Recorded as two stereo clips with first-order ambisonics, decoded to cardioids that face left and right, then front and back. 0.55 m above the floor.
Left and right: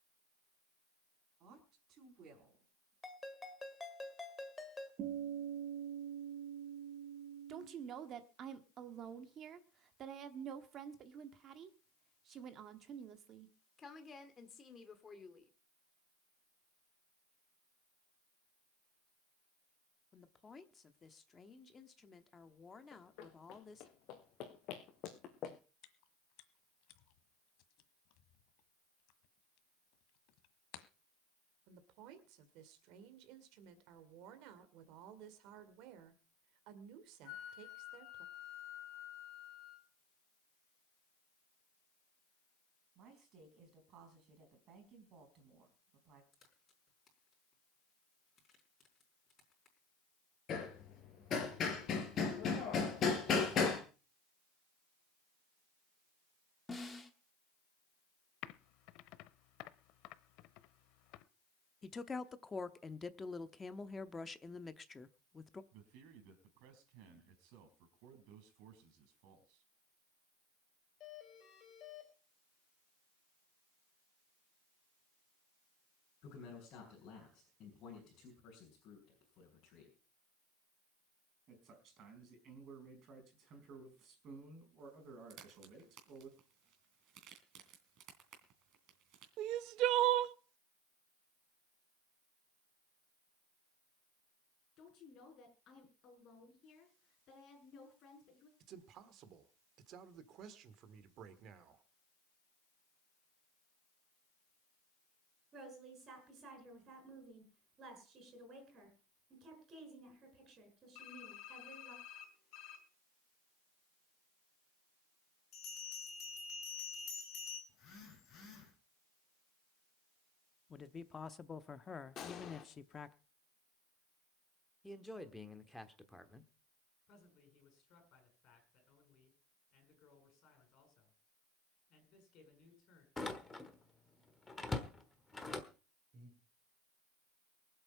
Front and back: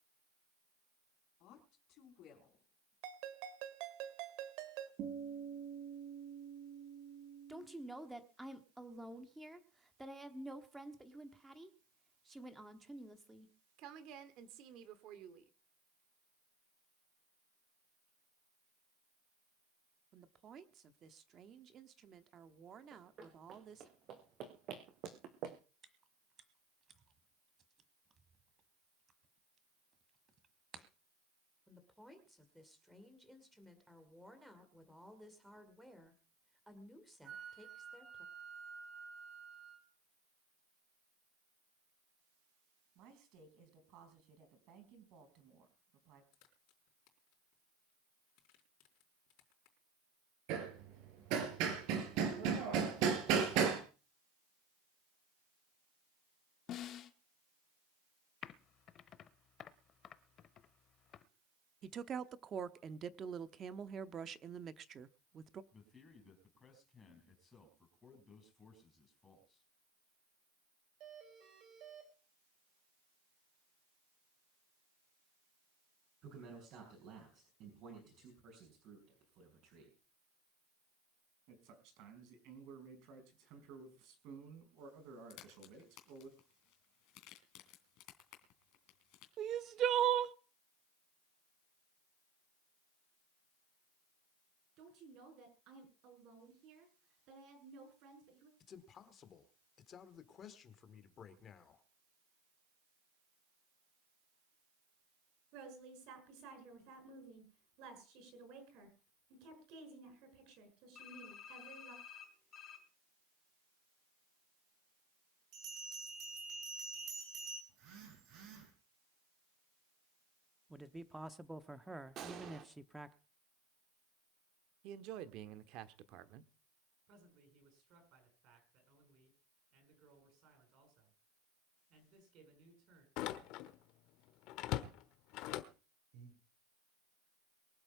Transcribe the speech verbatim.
Ought to will. Don't you know that I'm alone here? That I have no friends but you and Patty? She went on tremulously. Come again and see me before you leave. When the points of this strange instrument are worn out with all this... When the points of this strange instrument are worn out with all this hard wear, a new set takes their place. My stake is deposited at the bank in Baltimore, replied. He took out the cork and dipped a little camel hair brush in the mixture. With the theory that the press can itself record those forces is false. Cucamello stopped at last and pointed to two persons grouped at the foot of a tree. At such times, the angler may try to tempt her with spoon or other artificial bait, or with... Please don't! Don't you know that I'm alone here? That I have no friends but you and... It's impossible. It's out of the question for me to break now. Rosalie sat beside her without moving, lest she should awake her, and kept gazing at her picture till she knew every look. Would it be possible for her, even if she practiced? He enjoyed being in the cash department. Presently, he was struck by the fact that Owen Lee and the girl were silent also, and this gave a new turn.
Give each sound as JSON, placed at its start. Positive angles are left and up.
{"t": 1.4, "sound": "a woman speaking", "azimuth_deg": -40, "distance_m": 4.5}
{"t": 3.0, "sound": "a ringtone", "azimuth_deg": 170, "distance_m": 1.5}
{"t": 5.0, "sound": "a guitar", "azimuth_deg": -140, "distance_m": 4.5}
{"t": 7.5, "sound": "a woman speaking", "azimuth_deg": -95, "distance_m": 1.2}
{"t": 13.8, "sound": "a woman speaking", "azimuth_deg": 160, "distance_m": 1.7}
{"t": 20.1, "sound": "a woman speaking", "azimuth_deg": 150, "distance_m": 1.1}
{"t": 22.9, "sound": "running footsteps", "azimuth_deg": 120, "distance_m": 4.0}
{"t": 25.8, "sound": "chewing", "azimuth_deg": 115, "distance_m": 1.5}
{"t": 31.7, "sound": "a woman speaking", "azimuth_deg": -90, "distance_m": 2.0}
{"t": 37.2, "sound": "a flute", "azimuth_deg": 130, "distance_m": 2.5}
{"t": 43.0, "sound": "a woman speaking", "azimuth_deg": -140, "distance_m": 4.0}
{"t": 46.3, "sound": "a crack", "azimuth_deg": 15, "distance_m": 4.5}
{"t": 50.5, "sound": "hammering", "azimuth_deg": 150, "distance_m": 3.5}
{"t": 56.7, "sound": "a snare drum", "azimuth_deg": 20, "distance_m": 1.1}
{"t": 58.4, "sound": "typing on a keyboard", "azimuth_deg": 55, "distance_m": 0.7}
{"t": 61.8, "sound": "a woman speaking", "azimuth_deg": 150, "distance_m": 0.7}
{"t": 65.7, "sound": "a man speaking", "azimuth_deg": -80, "distance_m": 5.0}
{"t": 71.0, "sound": "a doorbell", "azimuth_deg": 140, "distance_m": 4.0}
{"t": 76.2, "sound": "a man speaking", "azimuth_deg": 140, "distance_m": 5.0}
{"t": 81.5, "sound": "a man speaking", "azimuth_deg": -145, "distance_m": 4.5}
{"t": 85.3, "sound": "a crack", "azimuth_deg": -35, "distance_m": 2.5}
{"t": 89.4, "sound": "crying", "azimuth_deg": -130, "distance_m": 0.5}
{"t": 94.8, "sound": "a woman speaking", "azimuth_deg": 145, "distance_m": 5.0}
{"t": 98.6, "sound": "a man speaking", "azimuth_deg": -55, "distance_m": 1.4}
{"t": 105.5, "sound": "a woman speaking", "azimuth_deg": -150, "distance_m": 6.0}
{"t": 111.0, "sound": "typing on a keyboard", "azimuth_deg": 65, "distance_m": 3.0}
{"t": 115.5, "sound": "a bell", "azimuth_deg": 140, "distance_m": 6.5}
{"t": 117.7, "sound": "a phone buzzing", "azimuth_deg": 145, "distance_m": 4.5}
{"t": 120.7, "sound": "a man speaking", "azimuth_deg": 100, "distance_m": 0.7}
{"t": 122.2, "sound": "a gunshot", "azimuth_deg": 135, "distance_m": 1.3}
{"t": 124.8, "sound": "a man speaking", "azimuth_deg": 175, "distance_m": 1.1}
{"t": 127.1, "sound": "a man speaking", "azimuth_deg": 140, "distance_m": 6.5}
{"t": 133.2, "sound": "a door slam", "azimuth_deg": 10, "distance_m": 1.3}
{"t": 136.1, "sound": "breathing", "azimuth_deg": -155, "distance_m": 6.0}